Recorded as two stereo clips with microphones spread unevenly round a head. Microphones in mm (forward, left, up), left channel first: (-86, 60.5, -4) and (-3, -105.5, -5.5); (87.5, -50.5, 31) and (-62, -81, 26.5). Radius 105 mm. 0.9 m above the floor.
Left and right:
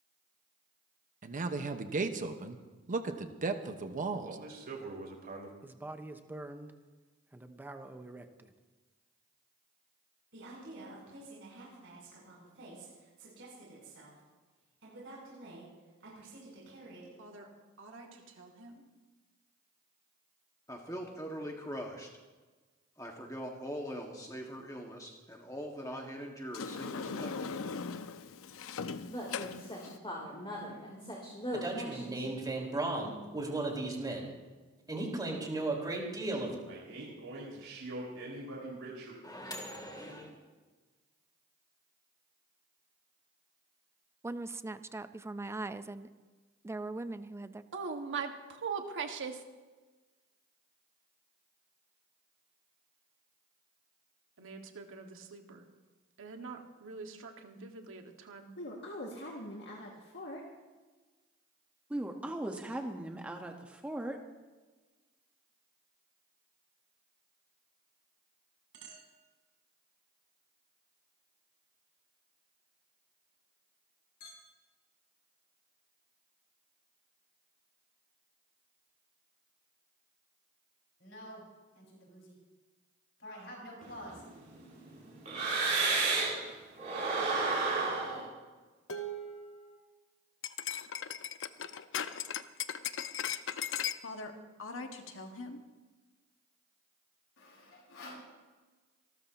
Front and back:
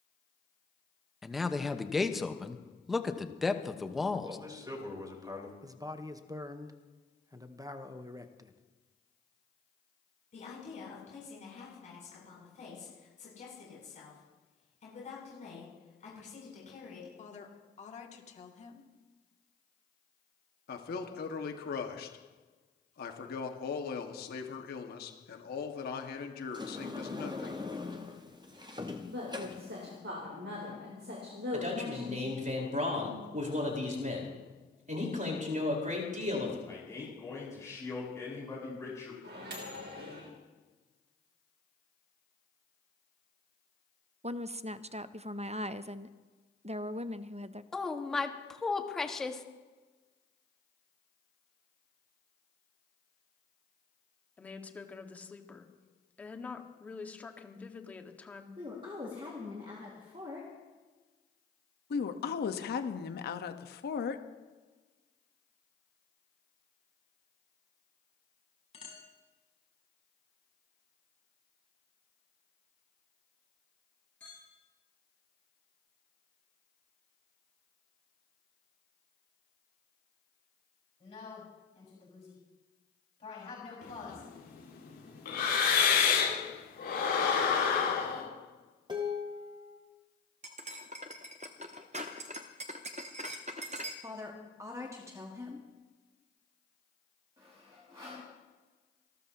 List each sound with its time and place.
1.2 s a man speaking: 80° right, 1.1 m
4.2 s a man speaking: 100° right, 4 m
5.6 s a man speaking: 135° right, 1.0 m
10.3 s a woman speaking: 25° right, 8.5 m
17.2 s a woman speaking: 30° right, 2.5 m
20.7 s a man speaking: 40° left, 1.7 m
26.5 s a sliding door: 120° left, 0.6 m
29.1 s a woman speaking: straight behind, 3.5 m
31.5 s a man speaking: 135° right, 4.5 m
36.7 s a man speaking: 60° right, 5 m
39.2 s a microwave: 175° right, 3 m
44.2 s a woman speaking: 135° right, 0.7 m
47.7 s a woman speaking: 75° right, 1.7 m
54.4 s a woman speaking: 70° right, 1.7 m
58.6 s a woman speaking: 130° left, 1.8 m
61.9 s a woman speaking: 20° left, 1.1 m
68.7 s a clink: 35° right, 4 m
74.2 s a clink: 95° left, 4.5 m
81.0 s a woman speaking: 75° left, 5.5 m
83.8 s breathing: 5° right, 7.5 m
88.9 s dishes clattering: 125° left, 1.5 m
90.4 s cutlery clinking: 130° left, 0.6 m
94.0 s a woman speaking: 120° left, 1.7 m
97.4 s sawing: 120° left, 5.5 m